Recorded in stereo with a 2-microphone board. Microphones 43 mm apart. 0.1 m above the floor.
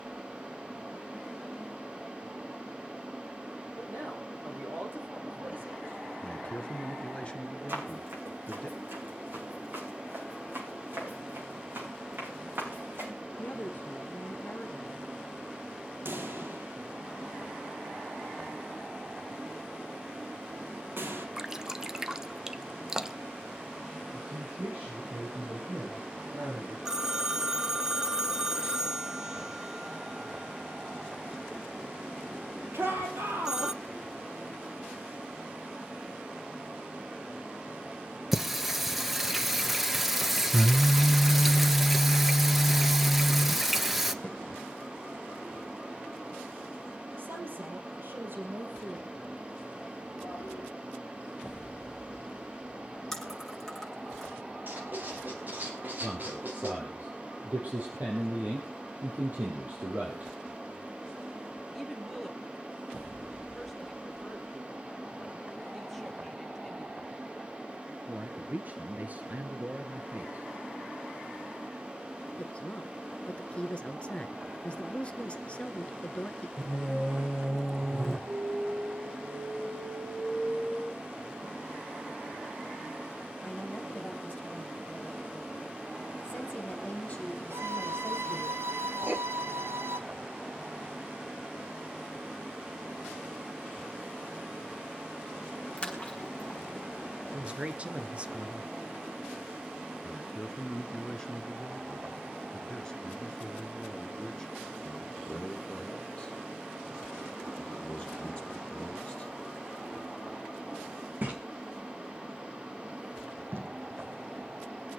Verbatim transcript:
Now, on the altar front, what is it? Careful manipulation of the weapon. The other two are intelligent. Come on! Sunset shows you no fear. Tonto sighs, dips his pen in the ink, and continues to write. Even Willow, personally preferred things ship I intended. Before I could reach them, they slammed the door in my face. It was locked, but the key was outside. As the loose goose seldom took the door key. I know nothing about this one. Sensing that Amici is somewhere associated. It was very chilly this morning. Careful manipulation of the water. Prepare speedy for the wall, which, so perhaps, was once proposed.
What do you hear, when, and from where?
3.8 s a man speaking: 50° right (ahead or behind), 7.5 m
6.2 s a man speaking: 25° left (ahead or behind), 1.5 m
7.7 s running footsteps: 55° right (ahead or behind), 8.5 m
13.4 s a woman speaking: 40° left (ahead or behind), 1.4 m
16.1 s a pop: 60° right (ahead or behind), 3 m
21.4 s dripping: 10° right (ahead or behind), 0.7 m
24.1 s a man speaking: 50° right (ahead or behind), 6.5 m
26.9 s a phone ringing: 15° right (ahead or behind), 0.7 m
32.7 s a shout: 70° right (ahead or behind), 3.5 m
38.3 s singing: 5° right (ahead or behind), 1.2 m
44.2 s a snare drum: 30° left (ahead or behind), 5.5 m
47.2 s a woman speaking: 60° right (ahead or behind), 3 m
50.2 s a toilet flushing: 40° right (ahead or behind), 9.5 m
53.1 s chewing: 10° left (ahead or behind), 5.5 m
54.7 s writing: 45° right (ahead or behind), 5.5 m
56.0 s a man speaking: 40° right (ahead or behind), 4 m
61.7 s a woman speaking: 5° left (ahead or behind), 2 m
68.1 s a man speaking: 40° right (ahead or behind), 1.5 m
72.4 s a woman speaking: 30° left (ahead or behind), 1.3 m
76.6 s singing: 5° left (ahead or behind), 3 m
78.3 s an alarm: 75° right (ahead or behind), 8.5 m
83.4 s a woman speaking: 35° left (ahead or behind), 3.5 m
87.5 s a violin: 70° right (ahead or behind), 1.0 m
89.0 s writing: 35° right (ahead or behind), 1.6 m
95.8 s a splash: 30° left (ahead or behind), 6 m
97.3 s a man speaking: 30° right (ahead or behind), 1.2 m
100.0 s a man speaking: 20° left (ahead or behind), 1.2 m
105.2 s a man speaking: 25° left (ahead or behind), 2.5 m
111.2 s a splash: 40° right (ahead or behind), 3 m
113.5 s tape being pulled: 50° right (ahead or behind), 2.5 m